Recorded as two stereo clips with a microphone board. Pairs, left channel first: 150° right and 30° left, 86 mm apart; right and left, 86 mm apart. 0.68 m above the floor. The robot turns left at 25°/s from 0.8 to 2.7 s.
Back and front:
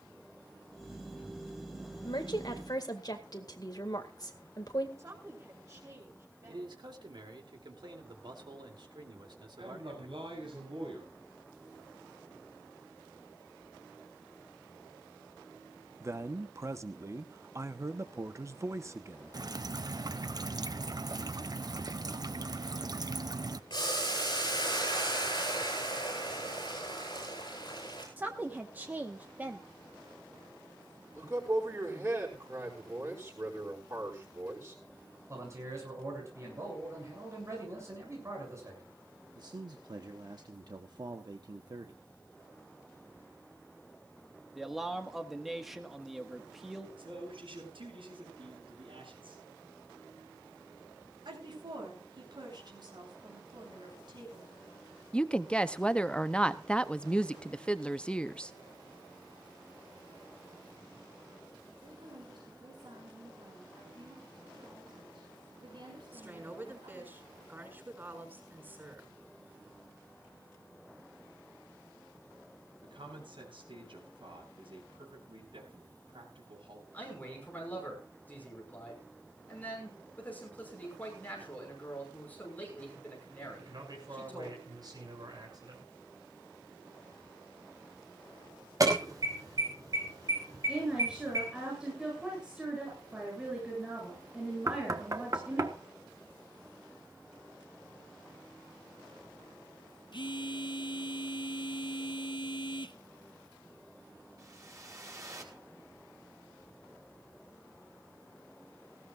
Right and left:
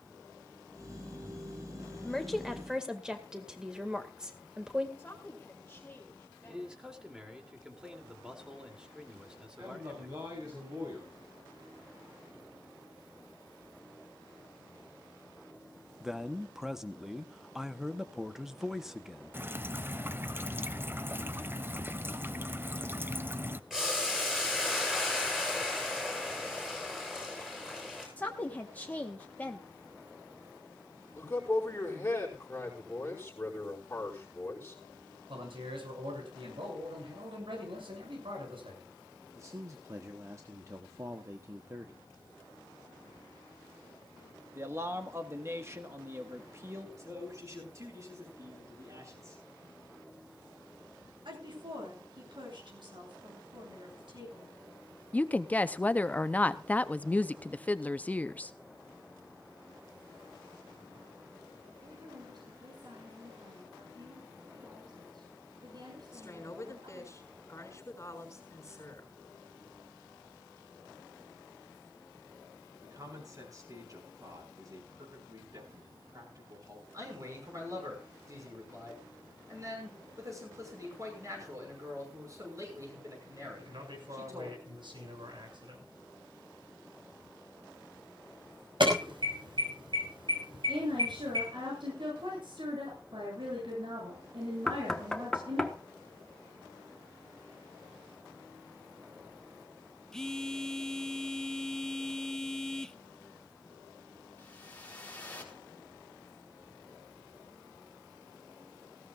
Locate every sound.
2.0 s a woman speaking: 170° right, 2 m; by 4.9 s 170° left, 2 m
5.0 s a woman speaking: 25° right, 5 m
6.5 s a man speaking: 10° left, 2.5 m
9.6 s a man speaking: 55° left, 6.5 m
16.0 s a man speaking: 5° left, 1.0 m
19.3 s dripping: 35° left, 0.6 m
23.7 s boiling: 175° left, 9 m
28.2 s a woman speaking: 30° right, 1.2 m
31.1 s a man speaking: 25° right, 5.5 m
35.3 s a man speaking: 85° left, 7 m
39.4 s a man speaking: 45° left, 1.1 m
44.5 s a man speaking: 115° left, 1.3 m
47.0 s a man speaking: 40° left, 8.5 m
51.2 s a woman speaking: 65° left, 9 m
55.1 s a woman speaking: 105° right, 0.6 m
61.8 s a woman speaking: 55° left, 7 m
66.1 s a woman speaking: 35° right, 6 m
72.8 s a man speaking: 45° left, 8 m
76.9 s a man speaking: 140° left, 6 m
83.6 s a man speaking: 70° left, 7 m
88.8 s an alarm: 75° left, 5.5 m
90.7 s a woman speaking: 110° left, 8.5 m
94.7 s knocking: 10° right, 1.2 m
100.1 s a phone buzzing: 175° right, 0.7 m
104.4 s a whoosh: 20° right, 4.5 m